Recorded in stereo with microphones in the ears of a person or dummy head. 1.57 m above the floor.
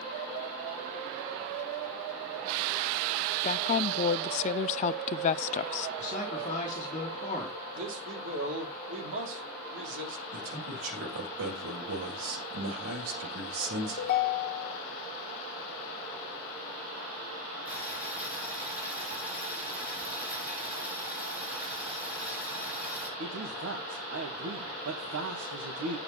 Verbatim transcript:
Back on board, the sailors help divest us. The sacrifice has been a part. This we will, we must resist. The temperature of Bedford was in the highest degree sensitive. It is that, I agree, but vast is the dream.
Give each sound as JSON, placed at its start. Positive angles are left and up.
{"t": 3.4, "sound": "a woman speaking", "side_deg": 40, "distance_m": 0.5}
{"t": 6.0, "sound": "a man speaking", "side_deg": 30, "distance_m": 3.5}
{"t": 7.7, "sound": "a man speaking", "side_deg": -70, "distance_m": 3.5}
{"t": 10.3, "sound": "a man speaking", "side_deg": -80, "distance_m": 5.5}
{"t": 14.0, "sound": "a ringtone", "side_deg": 50, "distance_m": 1.2}
{"t": 17.7, "sound": "boiling", "side_deg": -10, "distance_m": 9.0}
{"t": 23.2, "sound": "a man speaking", "side_deg": -80, "distance_m": 2.0}